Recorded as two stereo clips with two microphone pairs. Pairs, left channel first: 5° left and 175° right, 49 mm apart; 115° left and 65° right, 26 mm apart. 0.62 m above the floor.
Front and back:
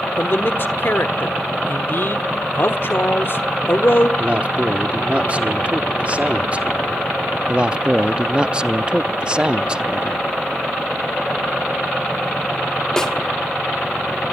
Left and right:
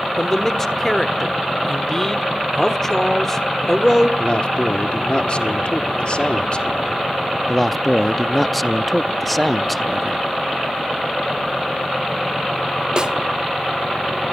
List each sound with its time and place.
0.2 s a man speaking: 40° left, 1.3 m
4.2 s a man speaking: 135° left, 1.6 m
7.5 s a man speaking: 155° right, 0.6 m
13.0 s a snare drum: 65° right, 1.2 m